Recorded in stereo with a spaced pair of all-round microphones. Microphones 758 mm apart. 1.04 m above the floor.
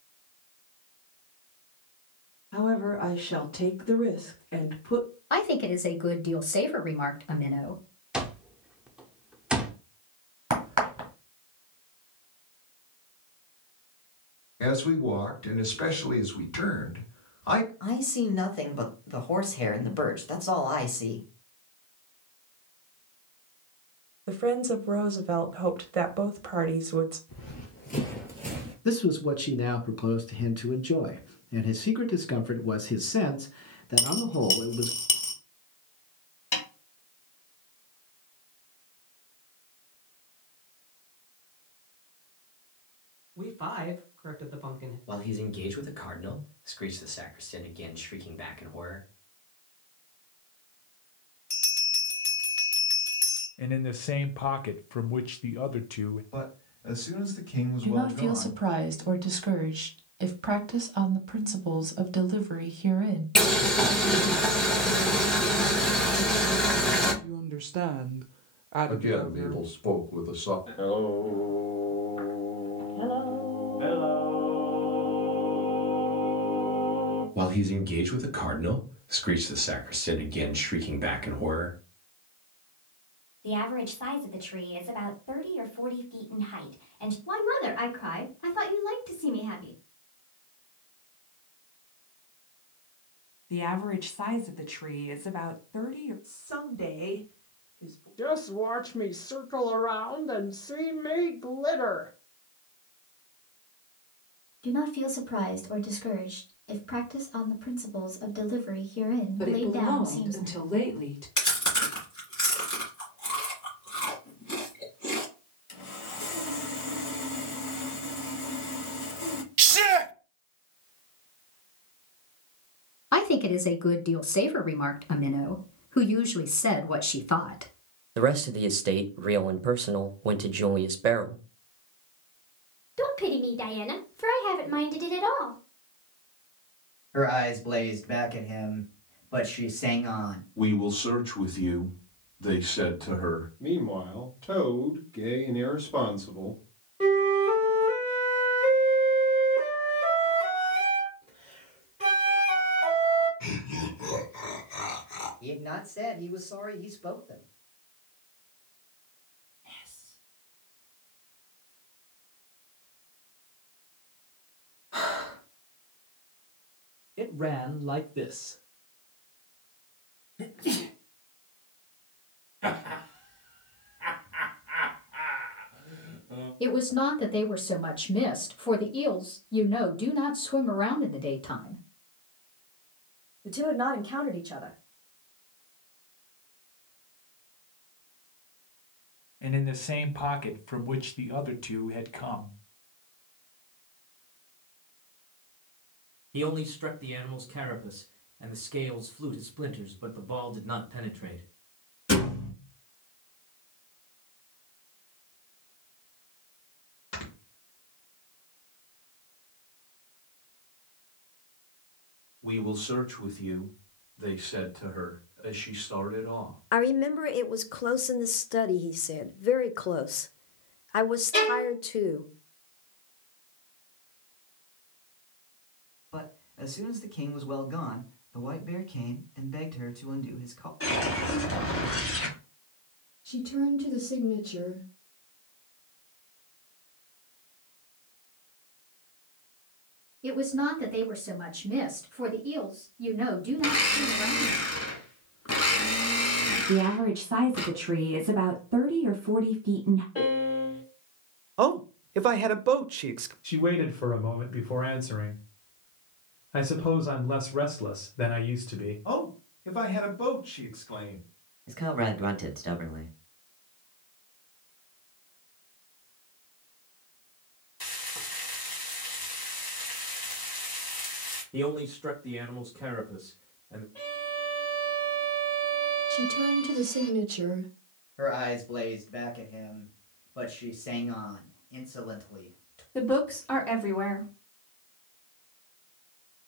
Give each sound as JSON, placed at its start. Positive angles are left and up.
{"t": 2.5, "sound": "a woman speaking", "side_deg": 20, "distance_m": 1.9}
{"t": 5.3, "sound": "a woman speaking", "side_deg": 40, "distance_m": 0.9}
{"t": 8.1, "sound": "an alarm clock", "side_deg": 0, "distance_m": 0.6}
{"t": 10.5, "sound": "a crack", "side_deg": -25, "distance_m": 1.7}
{"t": 14.6, "sound": "a man speaking", "side_deg": 60, "distance_m": 2.0}
{"t": 17.8, "sound": "a man speaking", "side_deg": 45, "distance_m": 1.1}
{"t": 24.3, "sound": "a woman speaking", "side_deg": -45, "distance_m": 0.8}
{"t": 27.3, "sound": "running footsteps", "side_deg": 30, "distance_m": 1.2}
{"t": 28.9, "sound": "a man speaking", "side_deg": 20, "distance_m": 0.7}
{"t": 34.0, "sound": "a dropped coin", "side_deg": 40, "distance_m": 0.8}
{"t": 36.5, "sound": "a snare drum", "side_deg": 55, "distance_m": 1.6}
{"t": 43.4, "sound": "a man speaking", "side_deg": -25, "distance_m": 1.4}
{"t": 45.1, "sound": "a man speaking", "side_deg": 50, "distance_m": 1.5}
{"t": 51.5, "sound": "a bell", "side_deg": 55, "distance_m": 1.1}
{"t": 53.6, "sound": "a man speaking", "side_deg": 60, "distance_m": 0.5}
{"t": 56.3, "sound": "a man speaking", "side_deg": 45, "distance_m": 2.0}
{"t": 57.8, "sound": "a woman speaking", "side_deg": -35, "distance_m": 0.8}
{"t": 63.4, "sound": "boiling", "side_deg": 0, "distance_m": 0.9}
{"t": 67.2, "sound": "a woman speaking", "side_deg": -75, "distance_m": 0.5}
{"t": 68.9, "sound": "a man speaking", "side_deg": 55, "distance_m": 1.4}
{"t": 70.7, "sound": "singing", "side_deg": 10, "distance_m": 1.0}
{"t": 77.3, "sound": "a man speaking", "side_deg": -10, "distance_m": 1.5}
{"t": 83.4, "sound": "a woman speaking", "side_deg": 35, "distance_m": 2.5}
{"t": 87.3, "sound": "a woman speaking", "side_deg": 30, "distance_m": 2.5}
{"t": 93.5, "sound": "a woman speaking", "side_deg": 30, "distance_m": 0.9}
{"t": 96.2, "sound": "a woman speaking", "side_deg": 30, "distance_m": 3.0}
{"t": 98.2, "sound": "a woman speaking", "side_deg": 5, "distance_m": 0.7}
{"t": 104.6, "sound": "a woman speaking", "side_deg": 20, "distance_m": 2.0}
{"t": 109.4, "sound": "a woman speaking", "side_deg": 70, "distance_m": 1.8}
{"t": 111.4, "sound": "chewing", "side_deg": 25, "distance_m": 2.0}
{"t": 115.7, "sound": "sawing", "side_deg": 40, "distance_m": 1.0}
{"t": 119.6, "sound": "a shout", "side_deg": -50, "distance_m": 0.5}
{"t": 123.1, "sound": "a woman speaking", "side_deg": 25, "distance_m": 0.6}
{"t": 128.2, "sound": "a man speaking", "side_deg": -65, "distance_m": 0.7}
{"t": 133.0, "sound": "a woman speaking", "side_deg": 5, "distance_m": 1.3}
{"t": 137.1, "sound": "a man speaking", "side_deg": 40, "distance_m": 1.9}
{"t": 140.6, "sound": "a man speaking", "side_deg": 5, "distance_m": 2.0}
{"t": 143.6, "sound": "a man speaking", "side_deg": -5, "distance_m": 1.7}
{"t": 147.0, "sound": "a flute", "side_deg": -10, "distance_m": 2.5}
{"t": 153.4, "sound": "laughter", "side_deg": 65, "distance_m": 1.0}
{"t": 155.4, "sound": "a man speaking", "side_deg": 10, "distance_m": 2.5}
{"t": 159.6, "sound": "whispering", "side_deg": 25, "distance_m": 1.3}
{"t": 164.9, "sound": "breathing", "side_deg": 20, "distance_m": 1.1}
{"t": 167.2, "sound": "a man speaking", "side_deg": -20, "distance_m": 2.5}
{"t": 170.4, "sound": "a sneeze", "side_deg": 15, "distance_m": 0.6}
{"t": 172.6, "sound": "laughter", "side_deg": -30, "distance_m": 1.6}
{"t": 176.6, "sound": "a woman speaking", "side_deg": 5, "distance_m": 1.3}
{"t": 183.4, "sound": "a woman speaking", "side_deg": -5, "distance_m": 1.4}
{"t": 189.4, "sound": "a man speaking", "side_deg": 35, "distance_m": 0.8}
{"t": 196.3, "sound": "a man speaking", "side_deg": -30, "distance_m": 0.8}
{"t": 202.1, "sound": "a thud", "side_deg": 20, "distance_m": 2.5}
{"t": 207.1, "sound": "snoring", "side_deg": 65, "distance_m": 1.5}
{"t": 212.4, "sound": "a man speaking", "side_deg": 35, "distance_m": 2.5}
{"t": 216.7, "sound": "a woman speaking", "side_deg": 75, "distance_m": 0.7}
{"t": 221.3, "sound": "a violin", "side_deg": 15, "distance_m": 1.5}
{"t": 226.1, "sound": "a man speaking", "side_deg": 30, "distance_m": 3.0}
{"t": 230.8, "sound": "a whoosh", "side_deg": 20, "distance_m": 1.0}
{"t": 233.2, "sound": "a woman speaking", "side_deg": 40, "distance_m": 1.2}
{"t": 240.2, "sound": "a woman speaking", "side_deg": -20, "distance_m": 2.0}
{"t": 243.6, "sound": "a blender", "side_deg": 20, "distance_m": 0.6}
{"t": 246.7, "sound": "a woman speaking", "side_deg": -40, "distance_m": 1.1}
{"t": 250.2, "sound": "a piano", "side_deg": 50, "distance_m": 2.0}
{"t": 251.6, "sound": "a man speaking", "side_deg": -65, "distance_m": 0.6}
{"t": 253.4, "sound": "a man speaking", "side_deg": 65, "distance_m": 1.0}
{"t": 259.1, "sound": "a man speaking", "side_deg": 40, "distance_m": 1.4}
{"t": 261.7, "sound": "a man speaking", "side_deg": -25, "distance_m": 1.1}
{"t": 267.8, "sound": "frying", "side_deg": 30, "distance_m": 1.1}
{"t": 271.5, "sound": "a man speaking", "side_deg": -5, "distance_m": 1.1}
{"t": 273.9, "sound": "a violin", "side_deg": 5, "distance_m": 2.5}
{"t": 276.1, "sound": "a woman speaking", "side_deg": -45, "distance_m": 0.6}
{"t": 278.2, "sound": "a man speaking", "side_deg": 45, "distance_m": 1.1}
{"t": 282.9, "sound": "a woman speaking", "side_deg": 0, "distance_m": 2.0}